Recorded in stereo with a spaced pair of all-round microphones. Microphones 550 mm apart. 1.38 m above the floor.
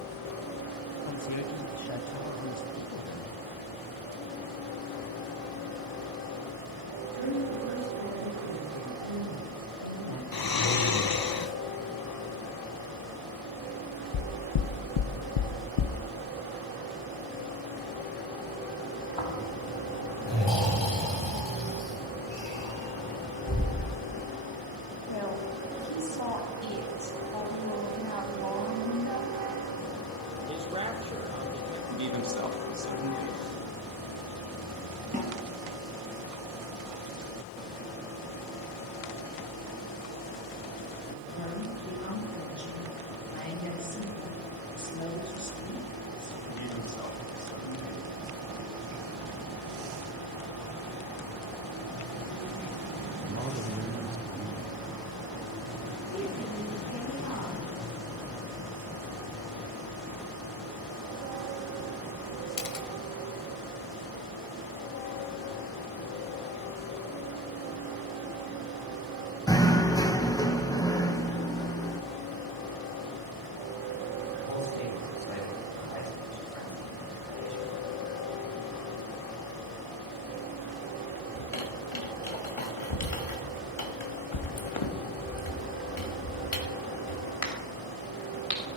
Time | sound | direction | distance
0.9 | a woman speaking | 50° left (ahead or behind) | 0.6 m
7.1 | a woman speaking | 45° left (ahead or behind) | 3.5 m
10.3 | snoring | 40° left (ahead or behind) | 0.6 m
14.1 | knocking | 70° left (ahead or behind) | 0.5 m
19.2 | snoring | 45° left (ahead or behind) | 2 m
25.1 | a woman speaking | 45° left (ahead or behind) | 1.7 m
30.5 | a man speaking | 10° right (ahead or behind) | 0.9 m
31.9 | a man speaking | 45° right (ahead or behind) | 1.1 m
35.1 | a snare drum | 10° right (ahead or behind) | 2.5 m
41.0 | a woman speaking | 20° left (ahead or behind) | 3 m
46.5 | a man speaking | 70° left (ahead or behind) | 2 m
53.2 | a man speaking | 25° right (ahead or behind) | 0.7 m
56.1 | a woman speaking | 30° left (ahead or behind) | 3 m
62.6 | a camera shutter | 65° left (ahead or behind) | 0.9 m
69.5 | knocking | 5° left (ahead or behind) | 0.7 m
74.4 | a man speaking | 65° left (ahead or behind) | 4 m
81.3 | a squeak | 55° left (ahead or behind) | 1.2 m
87.4 | a crack | 70° left (ahead or behind) | 1.8 m